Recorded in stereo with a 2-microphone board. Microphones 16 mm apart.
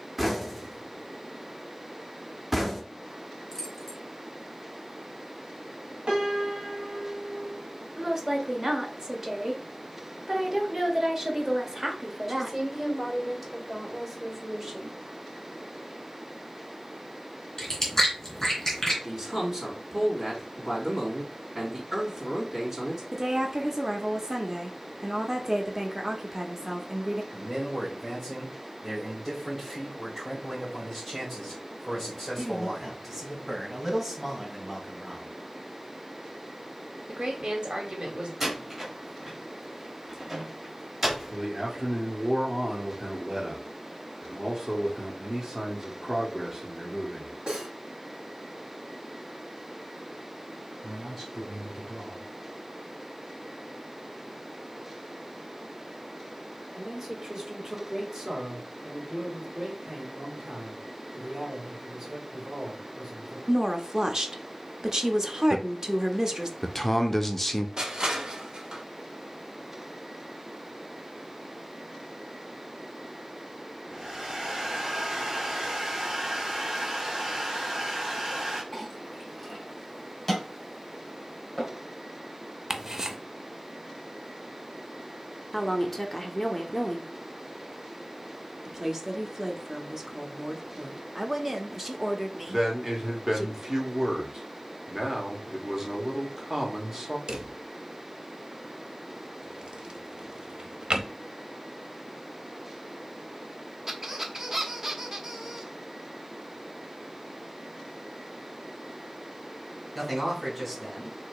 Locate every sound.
0.2 s knocking: 5° right (ahead or behind), 0.8 m
3.5 s keys jangling: 20° left (ahead or behind), 1.5 m
6.1 s a piano: 75° right (ahead or behind), 1.5 m
8.0 s a woman speaking: 25° right (ahead or behind), 1.3 m
12.3 s a woman speaking: 25° right (ahead or behind), 2 m
17.6 s chewing: 25° left (ahead or behind), 2.5 m
19.0 s a man speaking: 25° right (ahead or behind), 3 m
23.1 s a woman speaking: 25° right (ahead or behind), 0.8 m
27.3 s a man speaking: centre (ahead or behind), 2.5 m
32.4 s a man speaking: 15° right (ahead or behind), 2.5 m
37.1 s a woman speaking: 65° right (ahead or behind), 1.9 m
38.4 s a door slam: 15° right (ahead or behind), 1.6 m
41.3 s a man speaking: 20° right (ahead or behind), 1.4 m
47.5 s cutlery clinking: 60° right (ahead or behind), 2 m
50.8 s a man speaking: centre (ahead or behind), 1.9 m
56.7 s a man speaking: 35° right (ahead or behind), 2.5 m
63.5 s a woman speaking: 35° right (ahead or behind), 0.8 m
65.5 s a man speaking: 15° left (ahead or behind), 0.7 m
67.8 s crushing: 50° right (ahead or behind), 1.2 m
73.9 s a hair dryer: 55° right (ahead or behind), 2 m
78.7 s a clink: 10° left (ahead or behind), 2 m
82.7 s ticking: 30° right (ahead or behind), 0.6 m
85.5 s a woman speaking: 15° left (ahead or behind), 0.7 m
88.7 s a woman speaking: 20° right (ahead or behind), 0.9 m
91.2 s a woman speaking: 15° right (ahead or behind), 0.9 m
92.5 s a man speaking: 25° right (ahead or behind), 1.4 m
97.3 s a drawer: 55° right (ahead or behind), 0.7 m
103.9 s a squeak: 25° right (ahead or behind), 0.9 m
110.0 s a man speaking: 5° right (ahead or behind), 2 m